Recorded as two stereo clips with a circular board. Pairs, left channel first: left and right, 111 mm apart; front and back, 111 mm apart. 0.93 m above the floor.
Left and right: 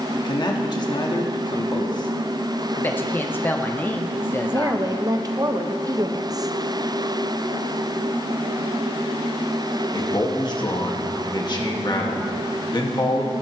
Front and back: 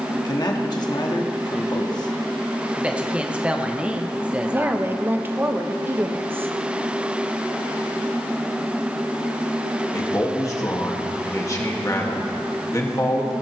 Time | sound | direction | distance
0.1 | a man speaking | 45° left | 1.3 m
2.8 | a man speaking | 120° left | 0.7 m
4.5 | a woman speaking | 120° right | 0.6 m
9.9 | a man speaking | 55° left | 1.5 m